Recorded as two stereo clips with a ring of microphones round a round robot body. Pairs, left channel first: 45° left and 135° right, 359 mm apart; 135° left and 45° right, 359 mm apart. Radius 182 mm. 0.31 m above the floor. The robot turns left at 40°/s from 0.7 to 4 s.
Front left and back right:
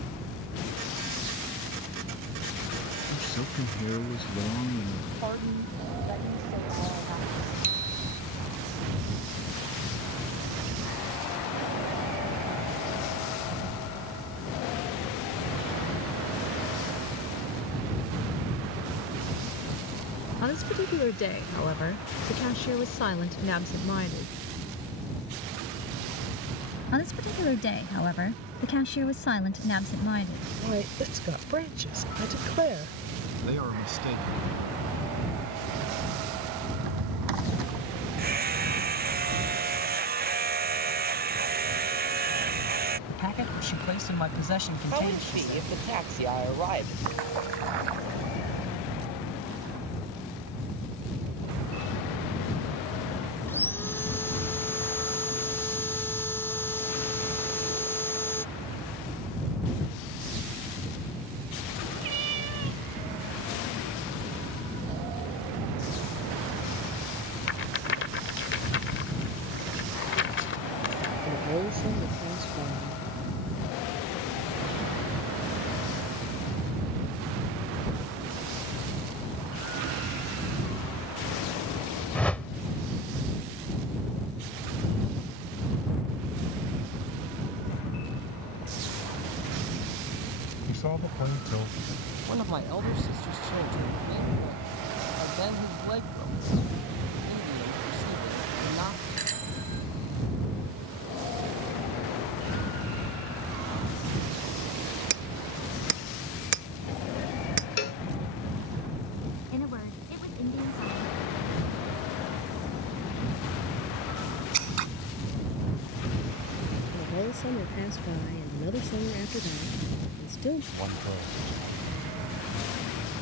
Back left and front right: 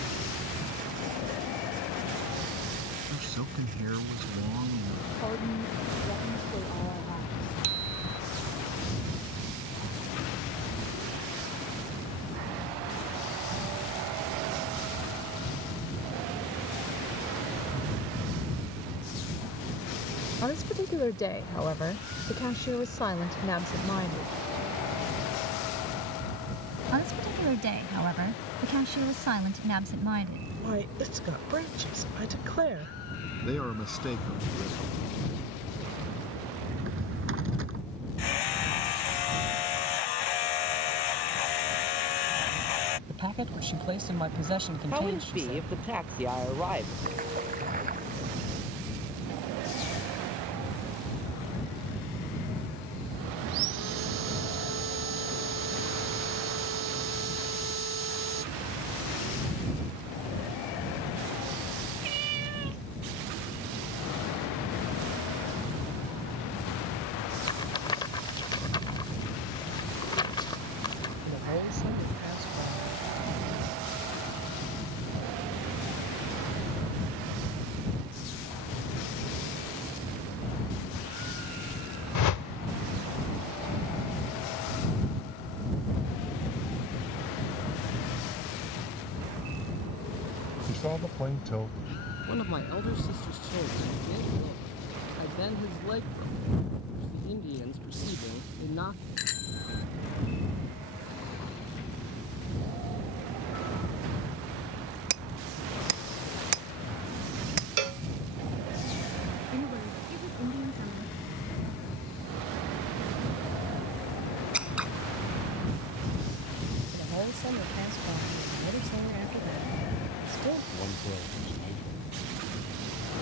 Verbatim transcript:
Our silken hair was long and parting ever so all around her. On this particular day, however, the cashier was silent and absent-minded. On this particular day, however, the cashier was silent and absent-minded. Why, it's got branches, I declare. They are mistaken. The packet she placed in my possession contains, she said, if the taxi I arrived. The girl seemed to pass by. He saw the plane tilt. One of my elder sister's children came to look, and then his leg broke. Indians pursued him and knocked him. In a word, it was Indian summer. The whole summer passed by, and another summer after that, and still one hill was not found.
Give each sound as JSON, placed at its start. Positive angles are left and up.
{"t": 3.1, "sound": "a man speaking", "azimuth_deg": 5}
{"t": 5.2, "sound": "a woman speaking", "azimuth_deg": -145}
{"t": 7.6, "sound": "a bicycle bell", "azimuth_deg": -65}
{"t": 20.4, "sound": "a woman speaking", "azimuth_deg": 60}
{"t": 26.9, "sound": "a woman speaking", "azimuth_deg": -10}
{"t": 30.6, "sound": "a woman speaking", "azimuth_deg": -85}
{"t": 33.5, "sound": "a man speaking", "azimuth_deg": -135}
{"t": 36.7, "sound": "a drawer", "azimuth_deg": -105}
{"t": 38.2, "sound": "hammering", "azimuth_deg": 160}
{"t": 43.1, "sound": "a man speaking", "azimuth_deg": 30}
{"t": 44.9, "sound": "a woman speaking", "azimuth_deg": -130}
{"t": 47.0, "sound": "a splash", "azimuth_deg": -115}
{"t": 53.5, "sound": "sawing", "azimuth_deg": -40}
{"t": 62.0, "sound": "a cat meowing", "azimuth_deg": -80}
{"t": 67.5, "sound": "a rattle", "azimuth_deg": 65}
{"t": 71.2, "sound": "a woman speaking", "azimuth_deg": -60}
{"t": 82.2, "sound": "a whoosh", "azimuth_deg": 130}
{"t": 90.7, "sound": "a man speaking", "azimuth_deg": 45}
{"t": 92.3, "sound": "a man speaking", "azimuth_deg": -170}
{"t": 99.2, "sound": "a bicycle bell", "azimuth_deg": 155}
{"t": 105.1, "sound": "hammering", "azimuth_deg": -75}
{"t": 107.8, "sound": "a cowbell", "azimuth_deg": -20}
{"t": 109.5, "sound": "a woman speaking", "azimuth_deg": 20}
{"t": 114.5, "sound": "scissors", "azimuth_deg": -130}
{"t": 116.9, "sound": "a woman speaking", "azimuth_deg": -15}
{"t": 120.7, "sound": "a man speaking", "azimuth_deg": -155}